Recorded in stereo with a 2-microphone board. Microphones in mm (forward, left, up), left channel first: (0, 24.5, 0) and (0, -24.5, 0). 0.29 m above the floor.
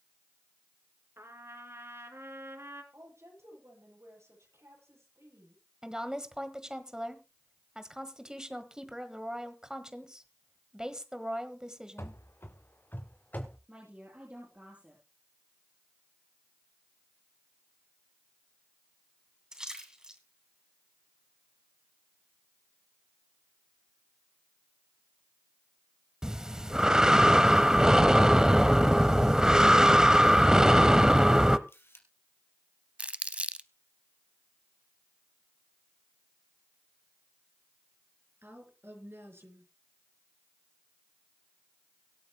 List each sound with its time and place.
1.2 s a trumpet: 70° right (ahead or behind), 1.7 m
2.9 s a woman speaking: 80° right, 8.5 m
5.8 s a woman speaking: 15° right (ahead or behind), 1.5 m
12.0 s running footsteps: 70° left (ahead or behind), 1.5 m; by 13.6 s 35° left (ahead or behind), 3 m
13.7 s a woman speaking: 30° right (ahead or behind), 5.5 m
19.5 s a splash: 15° right (ahead or behind), 3 m
26.2 s breathing: 15° right (ahead or behind), 0.7 m
31.7 s a camera shutter: 60° left (ahead or behind), 3 m
33.0 s crumpling: 30° right (ahead or behind), 0.6 m
38.4 s a woman speaking: 60° right (ahead or behind), 3.5 m